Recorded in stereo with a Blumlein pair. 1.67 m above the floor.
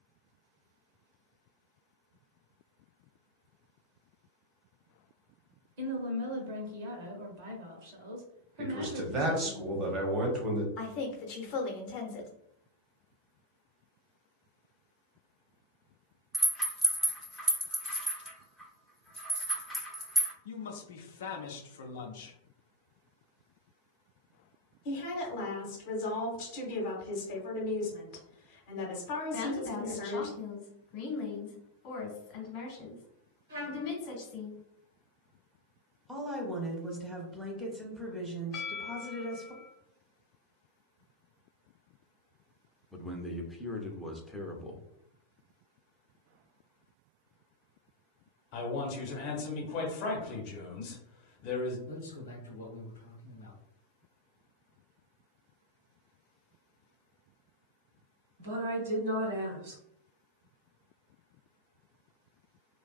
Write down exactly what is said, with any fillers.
In the lamella branchiata, or bivalve shells... It was to that school that I went when the... I think that she fully intends it. You must be famished for lunch. He had at last resolved to give up his favorite amusement, and that as far as he was concerned... Rock hills, green lanes, forests, and marshes. And amid such scene... All I wanted was to have blankets and provisions deposited as far... But when they appeared, it was terrible. I want you to answer me quite frankly, Jones. There is... Let's go back to what we were talking about. But I did not ask.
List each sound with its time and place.
5.8 s a woman speaking: 50° right, 0.8 m
8.6 s a man speaking: 30° right, 0.8 m
10.8 s a woman speaking: 40° left, 0.8 m
16.3 s a rattle: 5° right, 0.6 m
20.4 s a man speaking: 60° left, 0.5 m
24.9 s a woman speaking: 50° left, 0.9 m
29.3 s a woman speaking: 40° left, 1.2 m
33.5 s a trumpet: 70° right, 0.8 m
36.1 s a woman speaking: 10° right, 0.8 m
38.5 s a bell: 40° left, 1.1 m
42.9 s a man speaking: 5° left, 0.6 m
48.5 s a man speaking: 45° left, 1.0 m
51.9 s a man speaking: 70° left, 0.6 m
58.4 s a woman speaking: 65° right, 1.2 m